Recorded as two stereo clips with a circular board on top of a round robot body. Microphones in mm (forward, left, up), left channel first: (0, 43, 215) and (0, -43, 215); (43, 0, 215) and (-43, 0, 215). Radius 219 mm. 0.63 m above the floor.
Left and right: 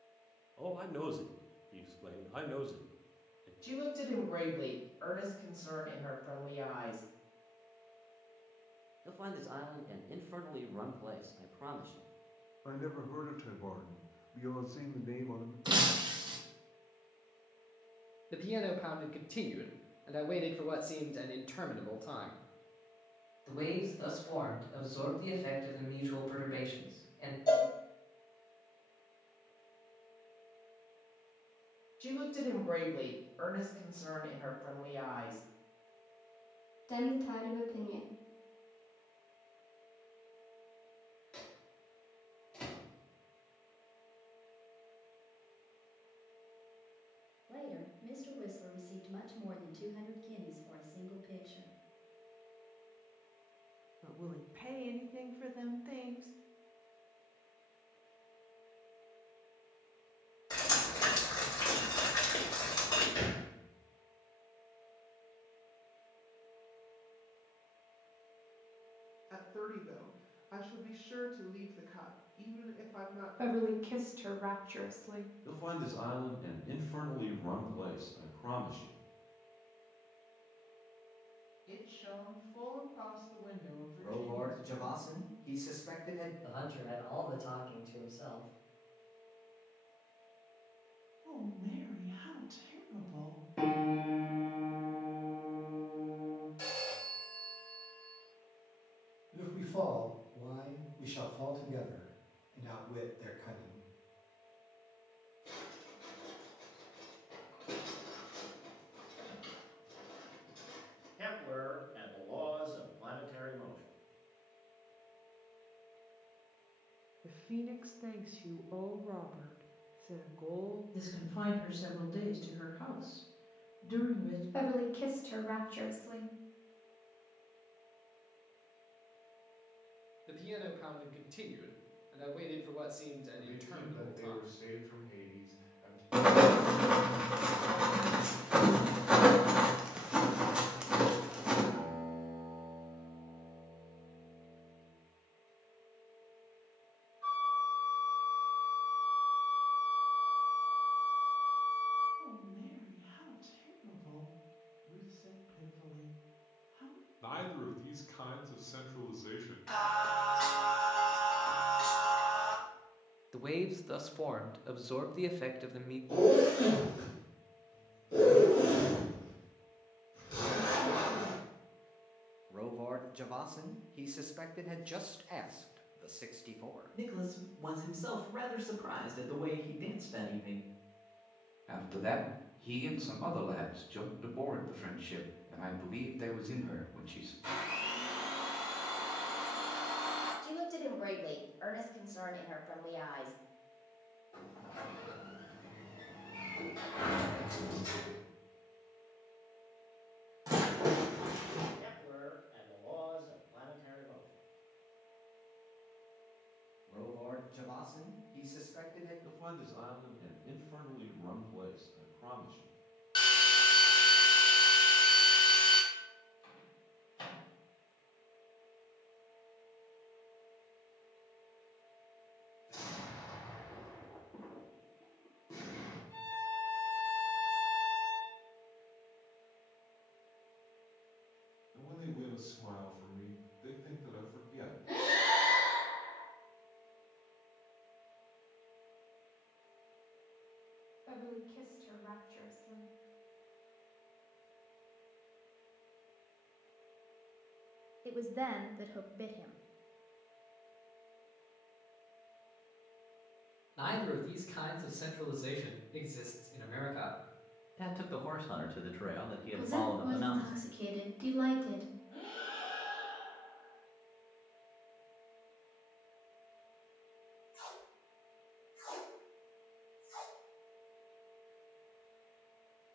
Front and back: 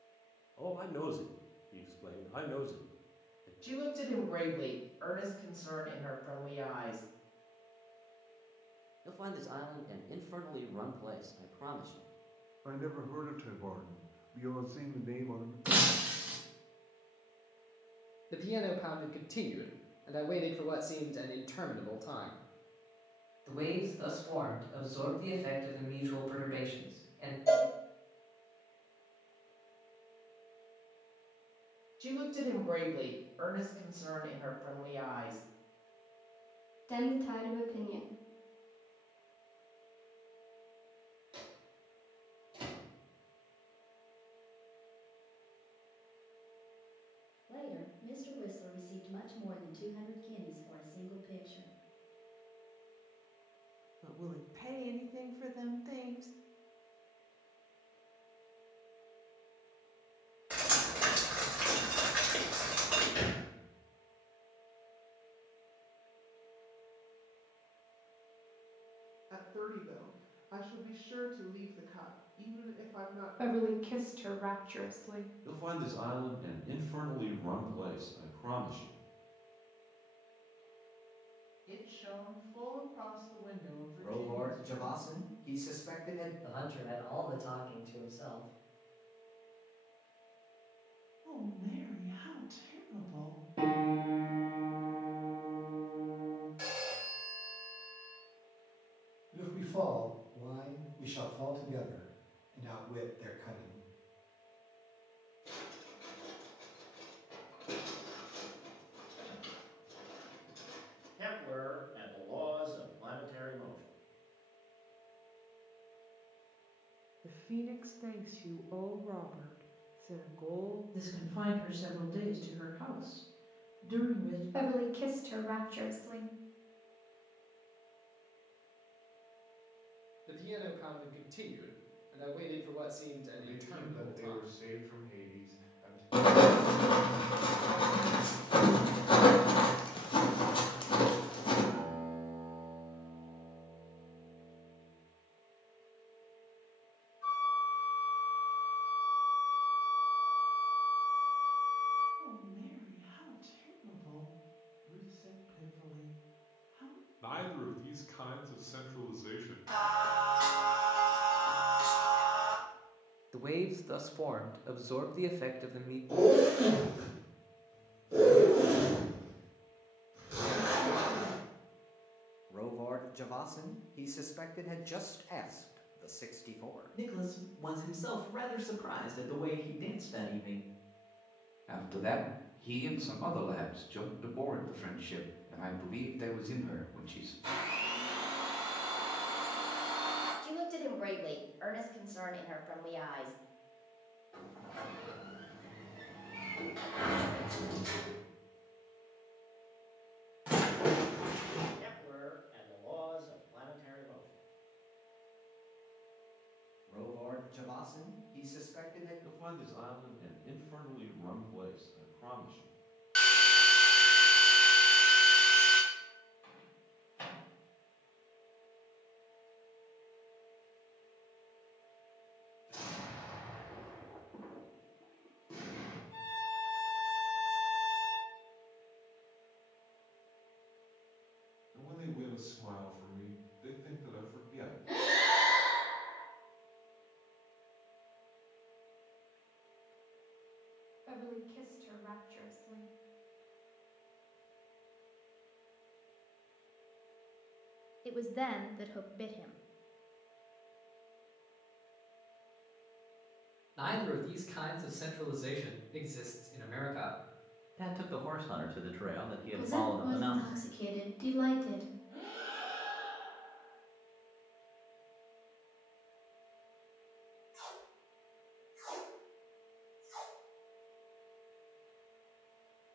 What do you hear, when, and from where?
0.6 s a man speaking: 10° right, 0.7 m
3.6 s a woman speaking: 75° left, 1.9 m
9.1 s a man speaking: 145° right, 0.6 m
12.7 s a man speaking: 130° left, 0.6 m
15.7 s breaking glass: 110° right, 0.6 m
18.3 s a man speaking: 25° left, 0.6 m
23.5 s a man speaking: 125° left, 1.6 m
27.5 s a cowbell: 60° left, 1.5 m
32.0 s a woman speaking: 155° left, 0.8 m
36.9 s a woman speaking: 65° left, 1.9 m
41.3 s a microwave: 170° left, 0.8 m
47.5 s a woman speaking: straight ahead, 1.0 m
54.0 s a woman speaking: 155° right, 0.6 m
60.5 s dripping: 110° left, 1.7 m
63.1 s a thud: 50° left, 1.1 m
69.3 s a woman speaking: straight behind, 0.7 m
73.4 s a woman speaking: 125° right, 0.9 m
75.5 s a man speaking: 135° left, 1.0 m
81.7 s a woman speaking: 120° left, 1.9 m
84.0 s a man speaking: 50° left, 1.6 m
86.4 s a man speaking: 60° left, 1.6 m
91.2 s a woman speaking: 130° right, 1.0 m
93.6 s a piano: 175° left, 0.8 m
96.6 s a phone ringing: 115° left, 1.8 m
99.3 s a man speaking: 120° left, 1.9 m
105.5 s a drawer: 55° left, 0.7 m
111.2 s a man speaking: 165° right, 1.0 m
117.2 s a woman speaking: 145° right, 0.6 m
120.9 s a woman speaking: 130° left, 0.9 m
124.5 s a woman speaking: 140° left, 1.2 m
130.3 s a man speaking: 170° right, 0.9 m
133.4 s a man speaking: 125° left, 1.7 m
136.1 s writing: 10° right, 0.5 m
141.7 s a guitar: 110° right, 0.8 m
147.2 s a flute: 115° left, 1.6 m
152.2 s a woman speaking: 120° left, 1.9 m
157.2 s a man speaking: 50° left, 0.8 m
159.7 s singing: 170° left, 1.5 m
163.3 s a man speaking: 175° right, 0.5 m
166.1 s a zipper: 125° left, 1.8 m
172.5 s a man speaking: 25° right, 0.6 m
176.9 s a man speaking: 40° right, 1.0 m
181.7 s a man speaking: 25° left, 1.2 m
187.4 s a blender: 155° right, 1.0 m
190.4 s a woman speaking: 80° left, 1.0 m
194.3 s a sliding door: 75° left, 1.7 m
200.5 s a rattle: 115° right, 1.2 m
201.8 s a man speaking: 100° left, 1.7 m
206.9 s a man speaking: 80° left, 1.1 m
209.2 s a man speaking: 110° right, 1.2 m
213.2 s a drill: 80° left, 0.6 m
216.4 s a microwave: 65° left, 1.2 m
222.7 s an explosion: 60° left, 1.2 m
226.1 s a violin: 75° left, 1.6 m
231.7 s a man speaking: 120° left, 1.9 m
234.9 s breathing: 75° left, 1.8 m
241.1 s a woman speaking: 120° left, 1.8 m
248.1 s a woman speaking: 70° right, 0.5 m
253.8 s a man speaking: 95° left, 1.7 m
257.8 s a man speaking: 140° left, 0.7 m
259.5 s a woman speaking: 40° right, 1.2 m
262.1 s breathing: 120° left, 0.9 m
267.5 s tape being pulled: 90° left, 1.3 m